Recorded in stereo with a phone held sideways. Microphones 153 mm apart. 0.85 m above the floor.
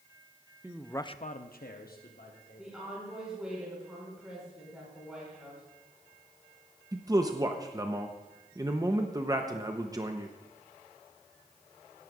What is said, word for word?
Two rush-bottom chairs stood by the table. The envoys waited upon the president at the White House. Keep close watch, Lamont. In a moment, the rat and I will join you.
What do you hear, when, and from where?
0.6 s a man speaking: 15° right (ahead or behind), 0.7 m; by 2.7 s 70° left (ahead or behind), 2 m
2.6 s a woman speaking: 5° right (ahead or behind), 5 m
6.9 s a man speaking: 25° right (ahead or behind), 0.8 m